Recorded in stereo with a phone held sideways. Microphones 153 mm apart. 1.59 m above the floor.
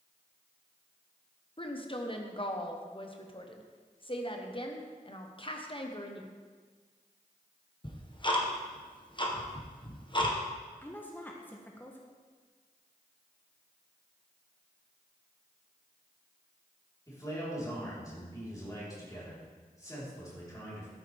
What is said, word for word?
Brimstone and gall, the voice retorted. Say that again, and I'll cast anchor in you. I must not, said Freckles. He flailed his arms and beat his legs together, senselessly trying to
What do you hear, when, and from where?
1.6 s a woman speaking: 35° left (ahead or behind), 1.2 m
7.8 s ticking: 30° left (ahead or behind), 1.2 m
10.8 s a woman speaking: 15° left (ahead or behind), 0.9 m
17.1 s a man speaking: 25° left (ahead or behind), 4.5 m